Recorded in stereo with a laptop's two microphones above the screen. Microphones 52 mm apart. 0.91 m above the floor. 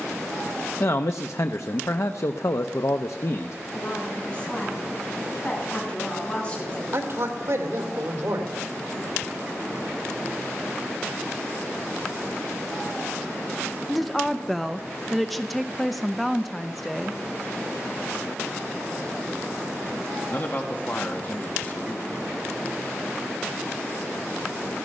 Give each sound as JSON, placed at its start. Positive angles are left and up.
{"t": 0.8, "sound": "a man speaking", "side_deg": 65, "distance_m": 0.6}
{"t": 3.7, "sound": "a woman speaking", "side_deg": 20, "distance_m": 8.0}
{"t": 6.9, "sound": "a man speaking", "side_deg": -55, "distance_m": 3.0}
{"t": 13.9, "sound": "a woman speaking", "side_deg": 0, "distance_m": 0.7}
{"t": 20.3, "sound": "a man speaking", "side_deg": 40, "distance_m": 1.7}